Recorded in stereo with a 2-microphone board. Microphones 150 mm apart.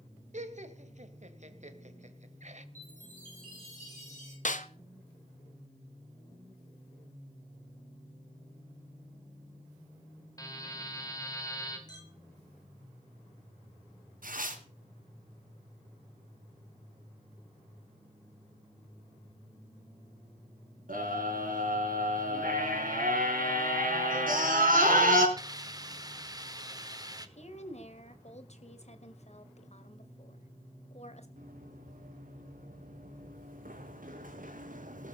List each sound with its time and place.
0.3 s laughter: 50° right (ahead or behind), 1.6 m
2.8 s a chime: 50° left (ahead or behind), 8.5 m
4.5 s a snare drum: 60° left (ahead or behind), 1.2 m
10.4 s a buzzer: 25° left (ahead or behind), 3 m
11.9 s a clink: 25° left (ahead or behind), 6 m
14.2 s tearing paper: 65° right (ahead or behind), 2.5 m
20.9 s a scream: 70° right (ahead or behind), 5 m
25.4 s a hiss: 25° right (ahead or behind), 1.3 m
27.4 s a woman speaking: 50° left (ahead or behind), 2 m
31.4 s running footsteps: 70° right (ahead or behind), 4 m; by 35.2 s 60° right (ahead or behind), 1.4 m